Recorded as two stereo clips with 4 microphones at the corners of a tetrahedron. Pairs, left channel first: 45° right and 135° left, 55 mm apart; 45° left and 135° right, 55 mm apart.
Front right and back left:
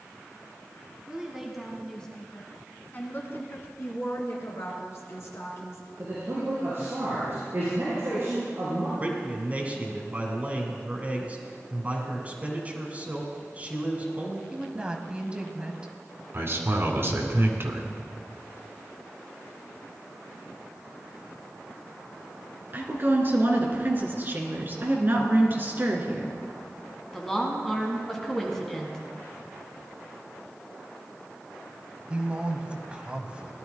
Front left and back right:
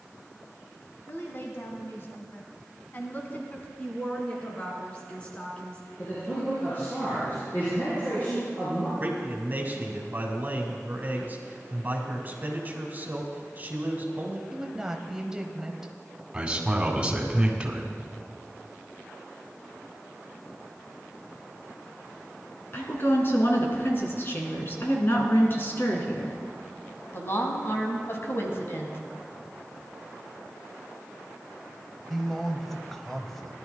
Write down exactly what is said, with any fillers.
Willie laid down the newspaper and looked at her. He warned Knickerbockers and stockings that the twinkle of stars is penetration of money. Greatly emaciated by the laying of her eggs and by her expenditure of silk, she lives only. He would not be indignant. I smiled as I thanked her. I will go into one of the princess's chambers. I have not room to stir here. The long arm of coincidence. He mourned for comfort.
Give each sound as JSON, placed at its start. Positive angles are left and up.
{"t": 1.1, "sound": "a woman speaking", "azimuth_deg": 65, "distance_m": 1.5}
{"t": 3.8, "sound": "a woman speaking", "azimuth_deg": -20, "distance_m": 3.0}
{"t": 6.0, "sound": "a man speaking", "azimuth_deg": 95, "distance_m": 5.0}
{"t": 9.0, "sound": "a man speaking", "azimuth_deg": -175, "distance_m": 1.9}
{"t": 14.5, "sound": "a woman speaking", "azimuth_deg": 165, "distance_m": 1.1}
{"t": 16.3, "sound": "a man speaking", "azimuth_deg": 155, "distance_m": 2.0}
{"t": 22.7, "sound": "a woman speaking", "azimuth_deg": 85, "distance_m": 2.5}
{"t": 27.1, "sound": "a woman speaking", "azimuth_deg": 35, "distance_m": 2.0}
{"t": 32.1, "sound": "a man speaking", "azimuth_deg": 120, "distance_m": 1.2}